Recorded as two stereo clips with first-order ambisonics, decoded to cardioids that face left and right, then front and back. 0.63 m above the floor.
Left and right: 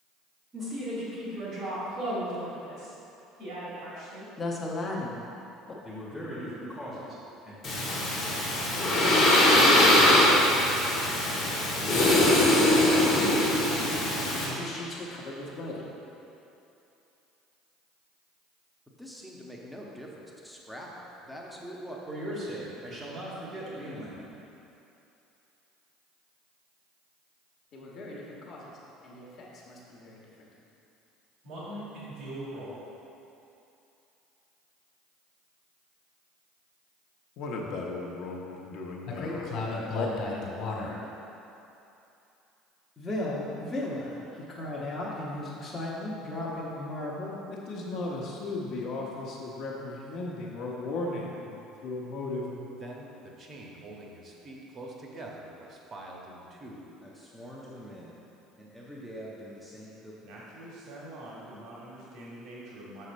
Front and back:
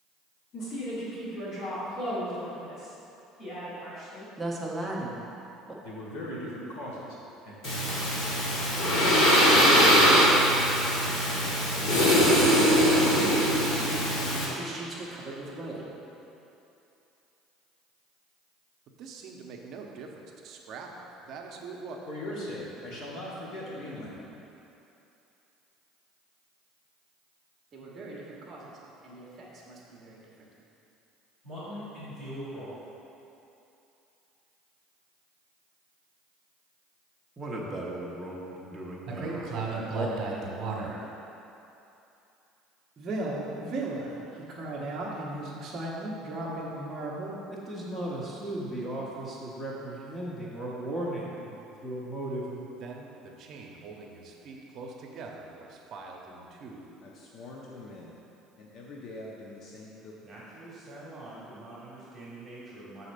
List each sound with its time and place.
0.5 s a woman speaking: 15° right, 1.5 m; by 4.3 s 60° right, 4.5 m
4.4 s a woman speaking: 100° left, 0.8 m
5.8 s a man speaking: straight ahead, 1.9 m
7.6 s breathing: 30° left, 2.5 m
14.6 s a man speaking: 110° left, 1.1 m
18.9 s a man speaking: straight behind, 0.7 m
22.1 s a man speaking: 25° right, 1.5 m
27.7 s a man speaking: 125° left, 1.2 m
31.4 s a man speaking: 55° right, 2.5 m
37.4 s a man speaking: 100° left, 0.8 m
39.1 s a man speaking: 130° left, 1.5 m
43.0 s a man speaking: 150° left, 0.9 m
47.5 s a man speaking: 80° left, 1.1 m
52.8 s a man speaking: 145° right, 0.8 m
57.0 s a man speaking: straight ahead, 0.6 m
60.2 s a man speaking: 110° right, 1.2 m